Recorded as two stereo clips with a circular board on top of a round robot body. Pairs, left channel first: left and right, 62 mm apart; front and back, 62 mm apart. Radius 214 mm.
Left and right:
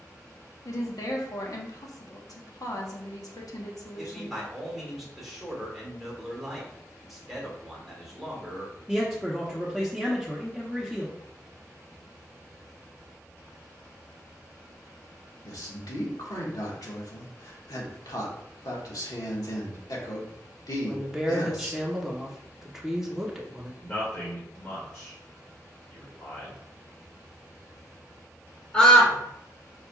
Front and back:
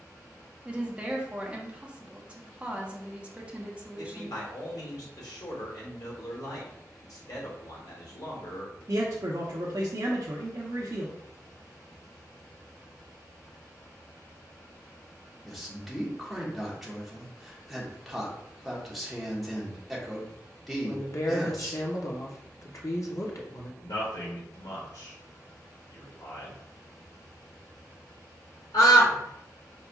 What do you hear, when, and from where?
0.7 s a woman speaking: 110° left, 1.2 m
4.0 s a man speaking: straight ahead, 2 m
8.9 s a man speaking: 175° right, 1.0 m
15.4 s a man speaking: 90° left, 1.7 m
20.9 s a woman speaking: 10° right, 1.1 m
23.8 s a man speaking: 20° left, 2.5 m
28.7 s a scream: 15° left, 2.0 m